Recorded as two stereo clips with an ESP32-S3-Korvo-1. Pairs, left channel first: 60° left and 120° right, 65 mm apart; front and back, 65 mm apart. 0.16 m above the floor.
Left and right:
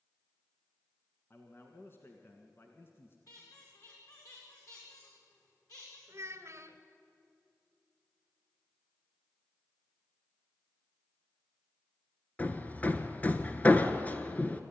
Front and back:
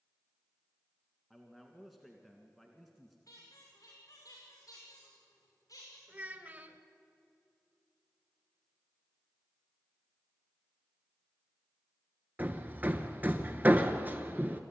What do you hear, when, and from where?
1.3 s a man speaking: 90° left, 1.6 m
3.3 s a squeak: 35° left, 7 m
6.1 s a child speaking: 130° right, 1.6 m
12.4 s hammering: 120° left, 1.2 m